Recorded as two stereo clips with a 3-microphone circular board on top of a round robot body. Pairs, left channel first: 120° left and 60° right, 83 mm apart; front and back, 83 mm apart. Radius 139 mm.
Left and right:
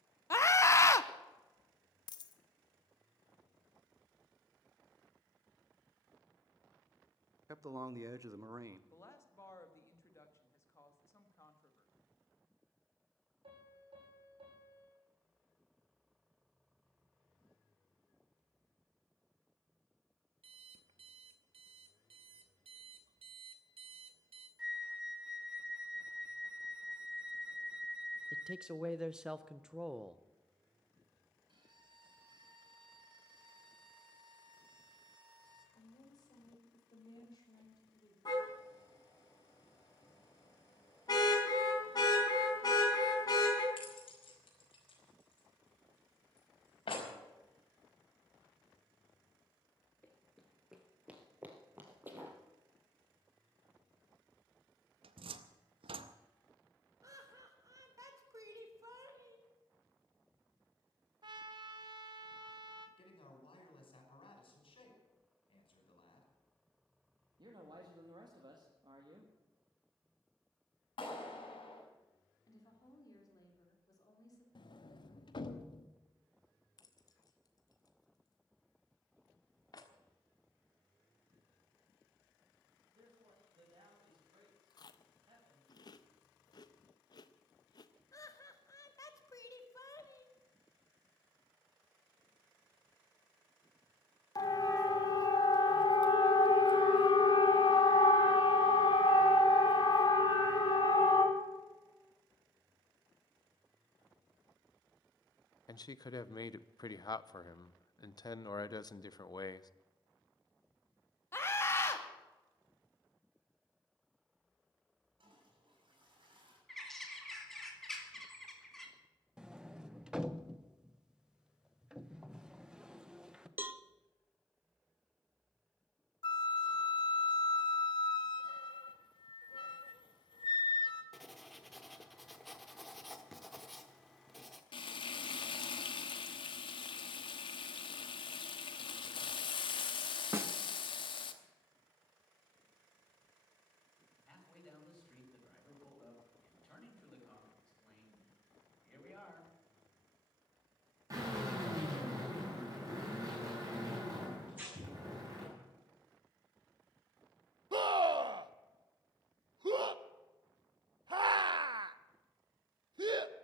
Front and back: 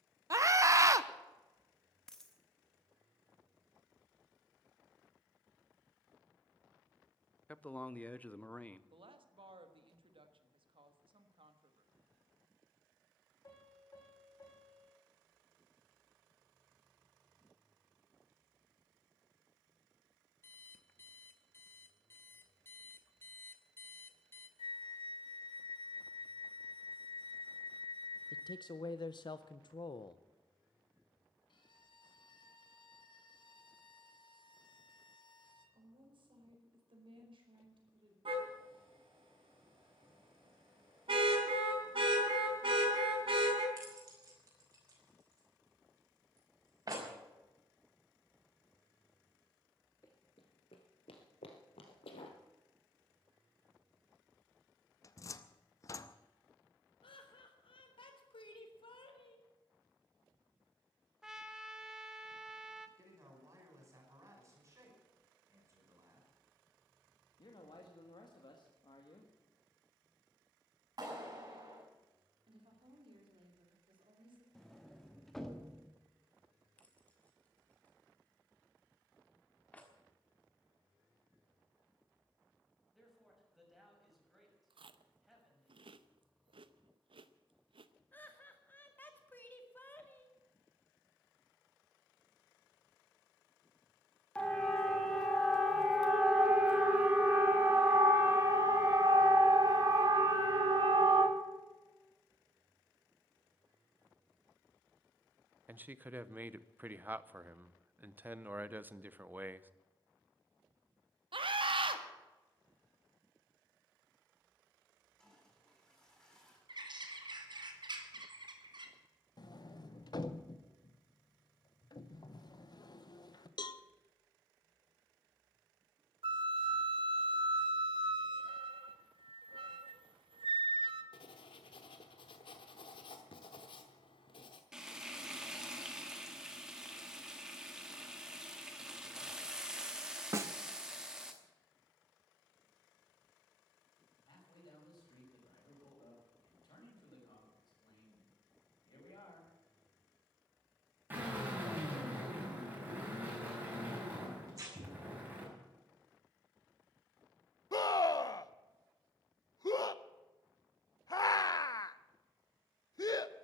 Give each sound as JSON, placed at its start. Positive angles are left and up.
{"t": 0.3, "sound": "a scream", "azimuth_deg": 155, "distance_m": 0.9}
{"t": 2.1, "sound": "a dropped coin", "azimuth_deg": 85, "distance_m": 0.5}
{"t": 7.5, "sound": "a man speaking", "azimuth_deg": -65, "distance_m": 0.8}
{"t": 8.9, "sound": "a woman speaking", "azimuth_deg": 175, "distance_m": 1.5}
{"t": 13.4, "sound": "a piano", "azimuth_deg": -55, "distance_m": 9.0}
{"t": 20.4, "sound": "an alarm clock", "azimuth_deg": -60, "distance_m": 0.7}
{"t": 24.6, "sound": "a flute", "azimuth_deg": 20, "distance_m": 1.6}
{"t": 28.3, "sound": "a man speaking", "azimuth_deg": 20, "distance_m": 0.7}
{"t": 31.5, "sound": "a violin", "azimuth_deg": -30, "distance_m": 2.5}
{"t": 35.8, "sound": "a woman speaking", "azimuth_deg": 160, "distance_m": 5.0}
{"t": 38.2, "sound": "a car horn", "azimuth_deg": 165, "distance_m": 4.5}
{"t": 43.8, "sound": "keys jangling", "azimuth_deg": 135, "distance_m": 5.5}
{"t": 50.0, "sound": "running footsteps", "azimuth_deg": 55, "distance_m": 1.0}
{"t": 55.0, "sound": "a cupboard door", "azimuth_deg": -50, "distance_m": 0.6}
{"t": 57.0, "sound": "laughter", "azimuth_deg": -10, "distance_m": 3.5}
{"t": 61.2, "sound": "a trumpet", "azimuth_deg": -95, "distance_m": 1.4}
{"t": 63.0, "sound": "a man speaking", "azimuth_deg": 125, "distance_m": 6.0}
{"t": 67.4, "sound": "a man speaking", "azimuth_deg": -30, "distance_m": 1.9}
{"t": 71.0, "sound": "a clap", "azimuth_deg": 135, "distance_m": 7.0}
{"t": 72.5, "sound": "a woman speaking", "azimuth_deg": 165, "distance_m": 4.0}
{"t": 74.5, "sound": "a sliding door", "azimuth_deg": 85, "distance_m": 1.2}
{"t": 76.8, "sound": "keys jangling", "azimuth_deg": 75, "distance_m": 1.6}
{"t": 82.9, "sound": "a man speaking", "azimuth_deg": -90, "distance_m": 7.0}
{"t": 84.7, "sound": "chewing", "azimuth_deg": 160, "distance_m": 0.7}
{"t": 88.1, "sound": "laughter", "azimuth_deg": 70, "distance_m": 2.0}
{"t": 94.3, "sound": "a siren", "azimuth_deg": 75, "distance_m": 3.5}
{"t": 105.7, "sound": "a man speaking", "azimuth_deg": 120, "distance_m": 0.8}
{"t": 111.3, "sound": "a scream", "azimuth_deg": 180, "distance_m": 2.0}
{"t": 115.2, "sound": "a toilet flushing", "azimuth_deg": -85, "distance_m": 7.5}
{"t": 116.7, "sound": "a bird", "azimuth_deg": -155, "distance_m": 2.5}
{"t": 119.4, "sound": "a sliding door", "azimuth_deg": 20, "distance_m": 1.2}
{"t": 123.6, "sound": "a cowbell", "azimuth_deg": 0, "distance_m": 1.0}
{"t": 126.2, "sound": "a flute", "azimuth_deg": 155, "distance_m": 0.7}
{"t": 131.1, "sound": "writing", "azimuth_deg": 30, "distance_m": 1.0}
{"t": 134.7, "sound": "frying", "azimuth_deg": 95, "distance_m": 1.0}
{"t": 140.3, "sound": "a snare drum", "azimuth_deg": -125, "distance_m": 0.6}
{"t": 144.3, "sound": "a man speaking", "azimuth_deg": 40, "distance_m": 5.5}
{"t": 151.1, "sound": "a drill", "azimuth_deg": -115, "distance_m": 7.0}
{"t": 154.5, "sound": "tearing paper", "azimuth_deg": -135, "distance_m": 8.0}
{"t": 157.7, "sound": "a scream", "azimuth_deg": -40, "distance_m": 1.0}